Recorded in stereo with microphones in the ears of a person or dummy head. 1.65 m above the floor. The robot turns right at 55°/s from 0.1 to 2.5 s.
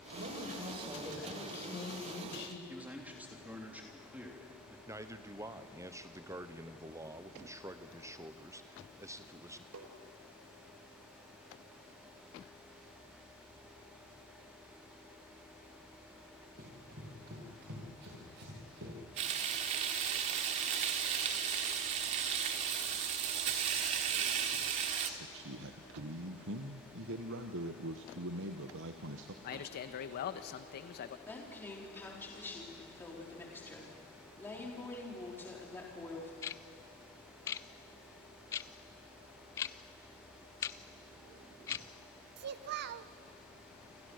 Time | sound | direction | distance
0.1 | a woman speaking | 65° right | 6.5 m
2.7 | a man speaking | 10° right (ahead or behind) | 3 m
4.9 | a man speaking | 15° right (ahead or behind) | 1.1 m
9.7 | tapping | 80° right | 2.5 m
16.6 | running footsteps | 45° right (ahead or behind) | 7 m
19.2 | frying | 35° right (ahead or behind) | 1.5 m
25.2 | a man speaking | 65° right (ahead or behind) | 1.3 m
29.4 | a man speaking | 50° left (ahead or behind) | 1.4 m
31.3 | a woman speaking | 10° left (ahead or behind) | 4.5 m
36.4 | ticking | 20° left (ahead or behind) | 0.5 m
42.4 | a child speaking | 50° right (ahead or behind) | 0.9 m